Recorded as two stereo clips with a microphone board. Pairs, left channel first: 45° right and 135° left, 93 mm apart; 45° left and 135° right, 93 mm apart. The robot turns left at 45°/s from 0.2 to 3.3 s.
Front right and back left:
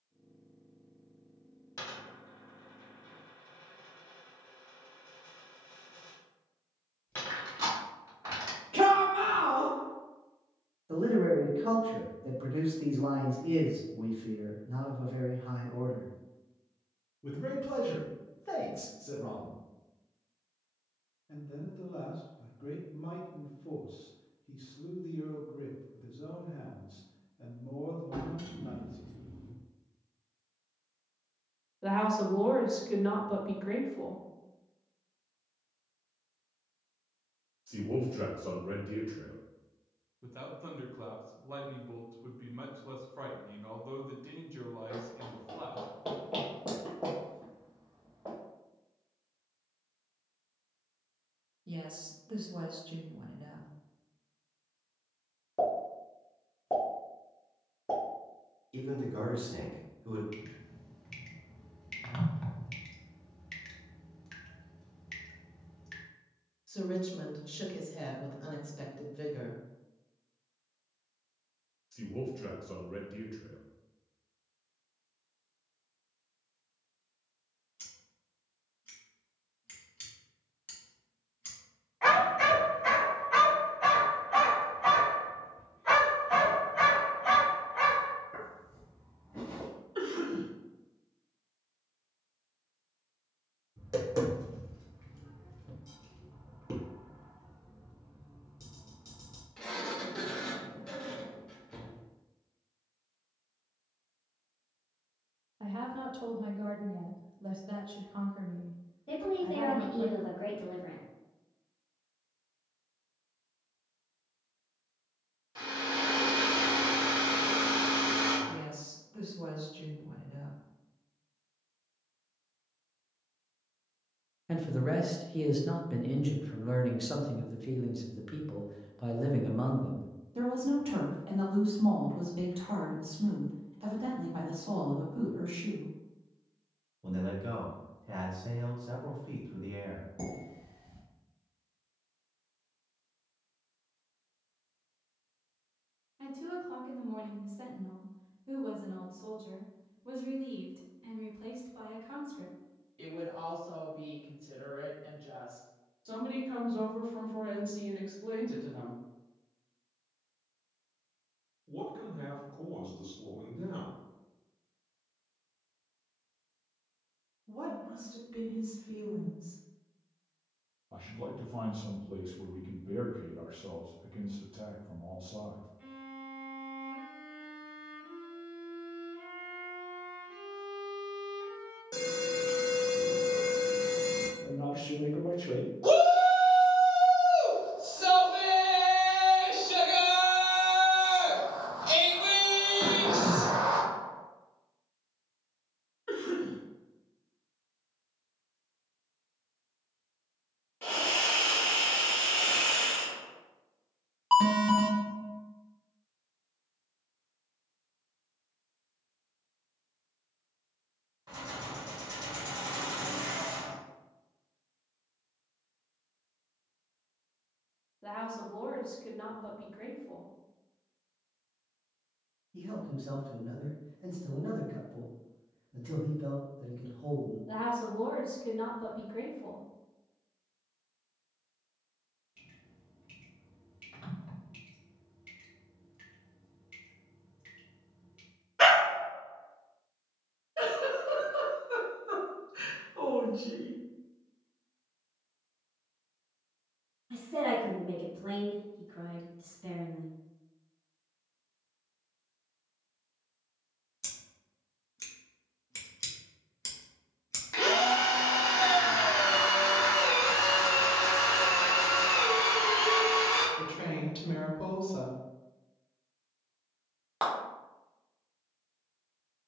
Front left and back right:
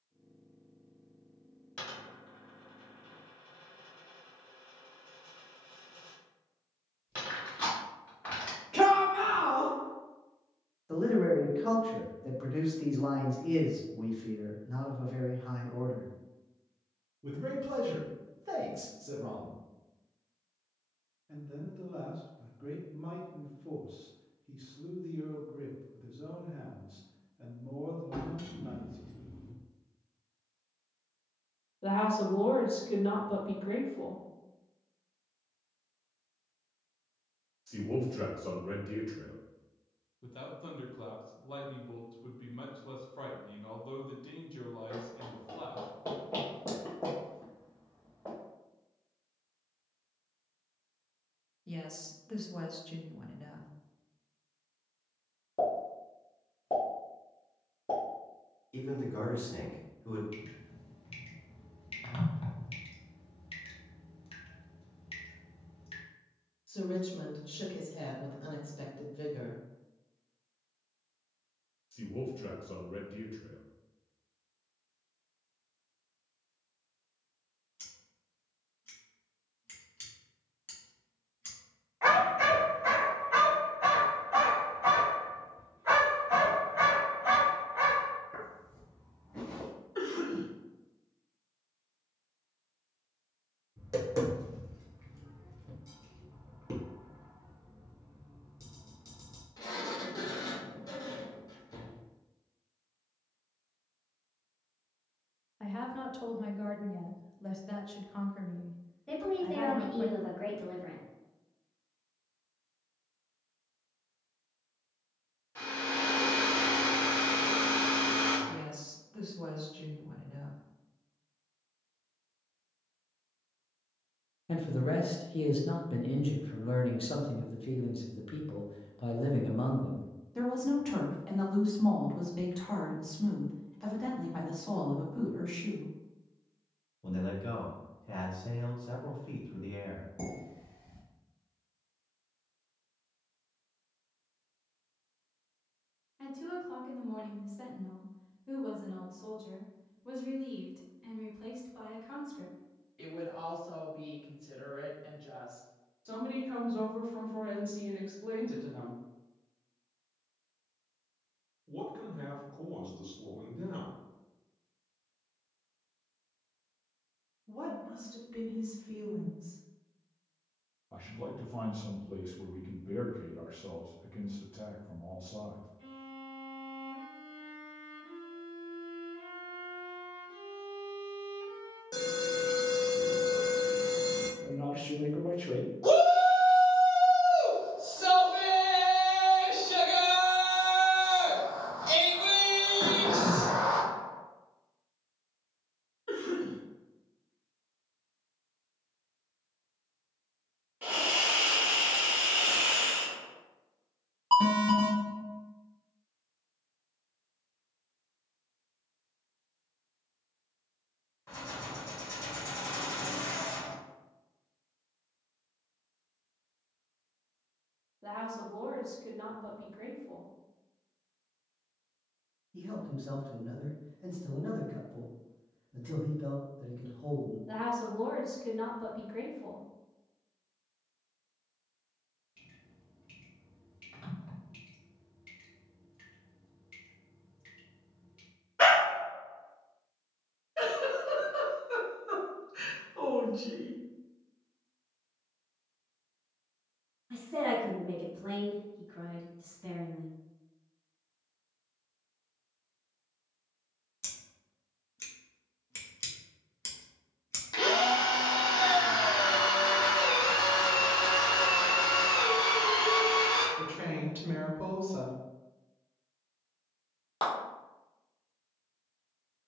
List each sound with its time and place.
1.8 s a dropped coin: 20° right, 1.5 m; by 7.5 s 90° right, 1.5 m
7.2 s crushing: 115° left, 1.5 m
8.7 s a shout: 135° left, 0.8 m
10.9 s a man speaking: 135° left, 1.0 m
17.2 s a man speaking: 100° right, 0.7 m
21.3 s a man speaking: 60° right, 0.6 m
28.1 s a drawer: 120° left, 1.6 m
31.8 s a woman speaking: 50° left, 0.8 m
37.7 s a man speaking: 130° left, 1.2 m
40.2 s a man speaking: 70° left, 0.6 m
44.9 s running footsteps: 10° left, 1.9 m; by 48.4 s 105° left, 2 m
51.7 s a woman speaking: 130° left, 0.6 m
55.6 s a pop: 15° left, 0.8 m
58.7 s a man speaking: 110° left, 1.2 m
60.3 s dripping: 40° left, 0.6 m
66.7 s a woman speaking: 35° left, 0.9 m
71.9 s a man speaking: 40° left, 0.8 m
77.8 s scissors: 5° left, 0.8 m
82.0 s a dog barking: 130° right, 1.5 m
88.3 s footsteps: straight ahead, 2.0 m; by 89.7 s 30° right, 1.7 m
90.0 s a cough: 100° left, 0.9 m
93.8 s tapping: straight behind, 0.8 m
99.6 s a sliding door: 35° left, 0.6 m
105.6 s a woman speaking: 130° left, 0.6 m
109.1 s a woman speaking: 35° right, 0.9 m
115.5 s a hair dryer: 105° left, 1.5 m
118.5 s a woman speaking: 145° left, 1.5 m
124.5 s a man speaking: 45° left, 0.5 m
130.3 s a woman speaking: 130° left, 1.0 m
137.0 s a man speaking: 85° left, 1.0 m
140.2 s dishes clattering: 105° left, 1.8 m
146.2 s a woman speaking: 140° left, 1.4 m
153.0 s a woman speaking: 140° left, 1.4 m
156.1 s a woman speaking: 155° left, 1.2 m
161.7 s a man speaking: 150° left, 1.4 m
167.5 s a woman speaking: 165° left, 1.3 m
170.9 s a man speaking: 115° left, 0.7 m
175.8 s a violin: 150° right, 0.7 m
181.9 s an alarm: straight ahead, 0.5 m
184.4 s a man speaking: 25° right, 0.7 m
185.8 s a shout: 95° left, 1.2 m
192.8 s throat clearing: straight behind, 0.5 m
196.1 s a cough: 15° left, 0.9 m
200.8 s a hiss: 85° right, 1.1 m
204.3 s an alarm: 145° right, 0.9 m
211.3 s keys jangling: 100° left, 1.2 m
218.0 s a woman speaking: 115° right, 0.6 m
222.5 s a man speaking: 170° left, 1.2 m
227.5 s a woman speaking: 40° right, 1.0 m
232.4 s dripping: 175° left, 1.5 m
238.6 s a dog barking: 55° left, 1.0 m
240.6 s a giggle: 140° left, 1.6 m
247.1 s a woman speaking: 165° left, 1.6 m
254.0 s scissors: 5° right, 0.6 m
257.5 s a drill: 10° left, 0.6 m
263.6 s a woman speaking: 65° right, 0.8 m
267.2 s a clap: 65° left, 0.8 m